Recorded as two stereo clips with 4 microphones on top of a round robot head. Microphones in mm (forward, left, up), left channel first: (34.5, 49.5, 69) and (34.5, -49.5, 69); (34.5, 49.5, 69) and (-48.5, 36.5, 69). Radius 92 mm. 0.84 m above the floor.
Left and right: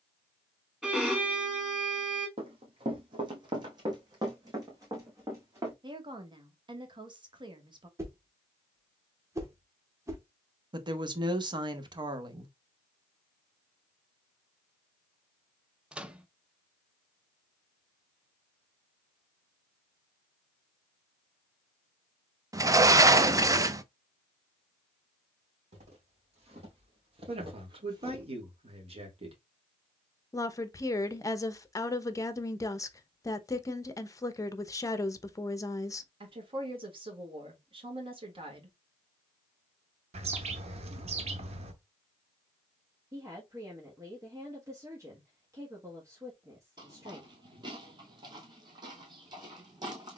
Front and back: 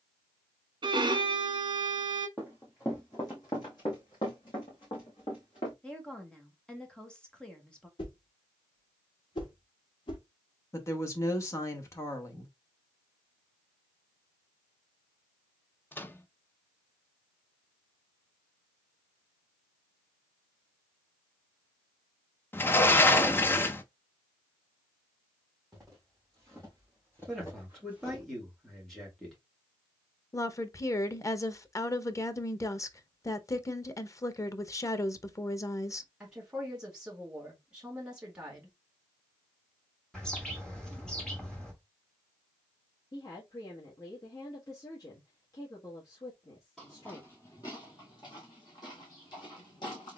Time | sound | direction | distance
0.8 | a violin | 170° right | 1.4 m
2.4 | running footsteps | 65° right | 1.5 m
5.8 | a woman speaking | 70° right | 1.3 m
8.0 | a whoosh | 30° right | 1.4 m
10.7 | a woman speaking | 50° right | 1.1 m
15.9 | a microwave | 25° right | 0.7 m
22.5 | a sliding door | 45° right | 0.6 m
25.7 | footsteps | 85° right | 3 m
27.3 | a man speaking | 80° right | 2.5 m
30.3 | a woman speaking | 45° left | 0.8 m
36.2 | a woman speaking | 95° right | 1.7 m
40.1 | a bird | 75° right | 0.8 m
43.1 | a woman speaking | 35° right | 1.4 m
46.8 | footsteps | 80° right | 0.9 m